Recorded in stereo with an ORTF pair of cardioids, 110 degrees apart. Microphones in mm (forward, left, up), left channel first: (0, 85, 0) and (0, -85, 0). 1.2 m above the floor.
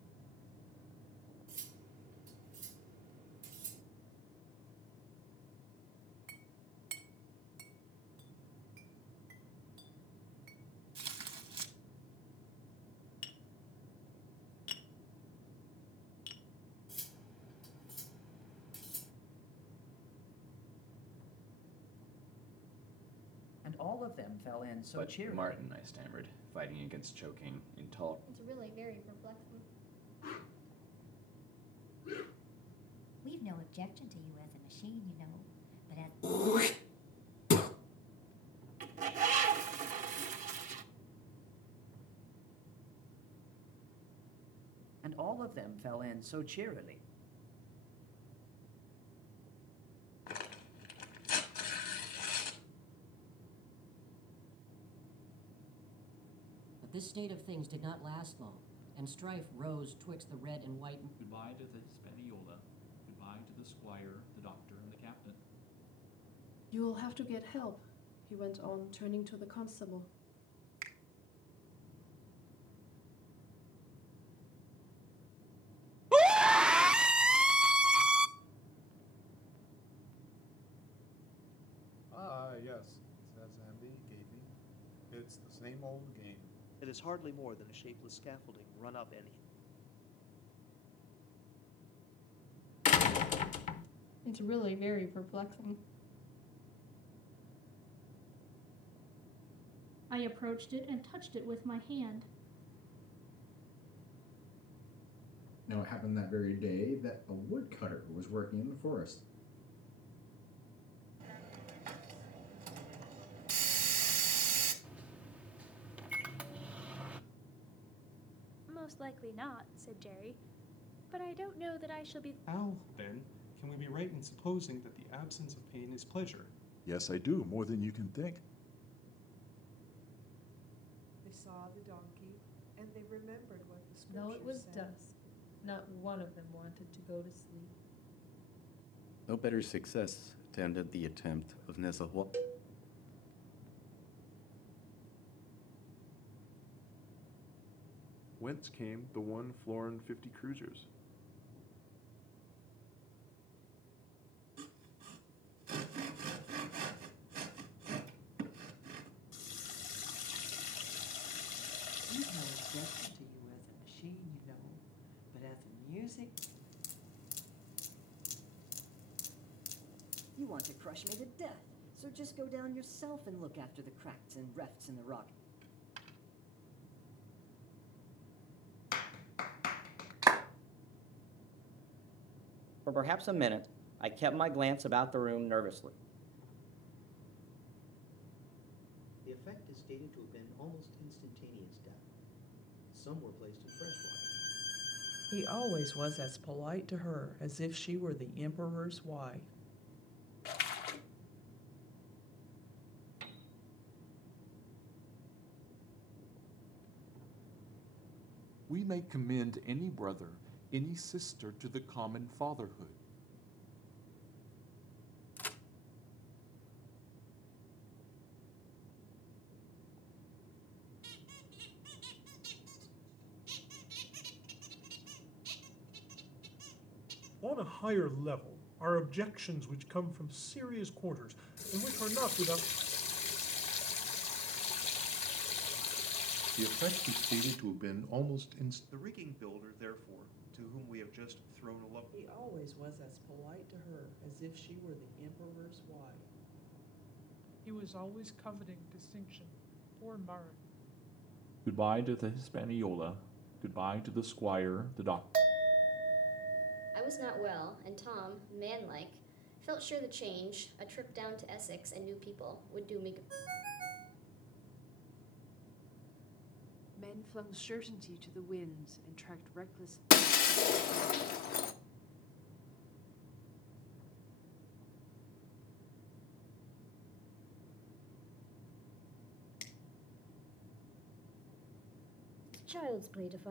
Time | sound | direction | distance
1.5 | cutlery clinking | 55° right | 1.0 m
6.3 | a clink | 70° right | 1.3 m
10.9 | tearing paper | 30° right | 1.1 m
13.2 | tapping | 55° left | 0.8 m
16.9 | cutlery clinking | straight ahead | 0.9 m
23.6 | a man speaking | 55° left | 1.2 m
25.0 | a man speaking | 40° right | 0.7 m
28.3 | a woman speaking | 60° right | 1.6 m
30.2 | a whoosh | 70° left | 1.8 m
33.2 | a woman speaking | 60° left | 1.3 m
36.2 | throat clearing | 65° left | 1.5 m
38.8 | a bird | 50° right | 1.0 m
45.0 | a man speaking | 55° right | 0.8 m
50.3 | tearing paper | 65° left | 1.4 m
56.8 | a man speaking | 30° right | 1.1 m
61.2 | a man speaking | 65° left | 1.7 m
66.7 | a woman speaking | 65° left | 0.8 m
70.8 | a finger snap | 55° right | 1.0 m
76.1 | a scream | 5° right | 0.6 m
82.1 | a man speaking | 20° left | 0.8 m
86.8 | a man speaking | 40° left | 0.6 m
92.8 | a door slam | 45° left | 0.8 m
94.2 | a woman speaking | 35° left | 0.9 m
100.1 | a woman speaking | 35° right | 1.3 m
105.7 | a man speaking | 70° left | 1.7 m
111.2 | a hiss | 55° right | 1.6 m
114.8 | a microwave | 10° right | 0.5 m
118.7 | a woman speaking | straight ahead | 0.6 m
122.5 | a man speaking | 40° left | 1.0 m
126.9 | a man speaking | 20° left | 0.5 m
131.2 | a woman speaking | 55° right | 1.4 m
134.1 | a woman speaking | 45° left | 1.1 m
139.3 | a man speaking | 65° left | 0.6 m
142.3 | a cowbell | 15° right | 0.6 m
148.4 | a man speaking | 10° left | 0.5 m
154.6 | sawing | 60° right | 1.7 m
159.3 | a running tap | 50° left | 1.1 m
162.1 | a woman speaking | 70° left | 0.9 m
166.4 | dripping | 55° left | 1.2 m
170.4 | a man speaking | 35° right | 0.7 m
175.6 | a dropped coin | 45° right | 1.4 m
178.9 | a clap | 60° left | 1.4 m
180.2 | a clap | 25° right | 1.0 m
182.9 | a man speaking | 40° right | 0.6 m
189.2 | a man speaking | 65° left | 1.1 m
193.7 | a violin | 65° left | 0.9 m
195.3 | a woman speaking | straight ahead | 0.8 m
200.4 | a splash | 70° left | 0.9 m
203.2 | a piano | 45° right | 1.3 m
208.7 | a man speaking | 20° right | 0.6 m
215.4 | a crack | 10° left | 0.6 m
221.0 | a squeak | 65° right | 1.3 m
227.4 | a man speaking | 5° right | 0.8 m
231.6 | a running tap | 40° left | 0.9 m
236.6 | a man speaking | 70° right | 1.0 m
238.9 | a man speaking | 70° right | 1.0 m
242.1 | a woman speaking | 65° right | 1.4 m
247.7 | a woman speaking | 5° right | 0.8 m
251.7 | a man speaking | 20° right | 0.5 m
255.3 | a bell | 55° right | 1.4 m
256.9 | a woman speaking | 55° right | 1.4 m
263.3 | a ringtone | 60° right | 1.6 m
267.0 | a woman speaking | 5° left | 0.6 m
270.1 | breaking glass | 65° left | 0.8 m
279.6 | a finger snap | 65° left | 1.5 m
282.4 | a woman speaking | 5° right | 0.8 m